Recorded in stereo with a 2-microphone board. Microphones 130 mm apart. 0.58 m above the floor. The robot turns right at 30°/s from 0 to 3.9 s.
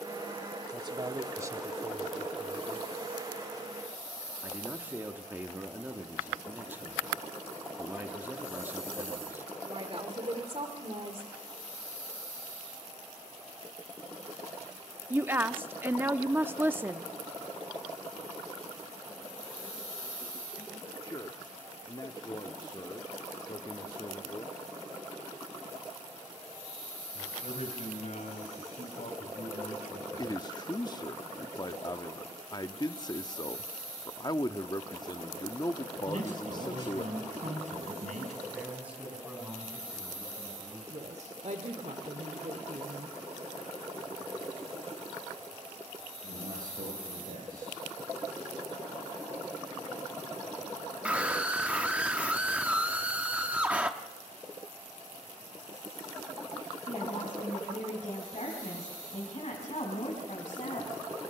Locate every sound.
0.7 s a man speaking: 55° right, 0.9 m; by 2.9 s 10° left, 0.9 m
4.4 s a man speaking: 15° right (ahead or behind), 1.3 m
9.7 s a woman speaking: 45° right (ahead or behind), 2 m
15.1 s a woman speaking: 15° right (ahead or behind), 0.6 m
21.0 s a man speaking: 35° left (ahead or behind), 0.9 m
27.1 s a man speaking: 65° left (ahead or behind), 3.5 m
30.2 s a man speaking: 30° left (ahead or behind), 0.7 m
36.1 s a man speaking: 70° right (ahead or behind), 4.5 m
38.4 s a man speaking: 10° right (ahead or behind), 5 m
40.9 s a woman speaking: 60° right (ahead or behind), 1.4 m
46.2 s a man speaking: 85° right, 9.5 m
51.0 s a scream: 10° right (ahead or behind), 0.8 m
56.9 s a woman speaking: 50° left (ahead or behind), 4.5 m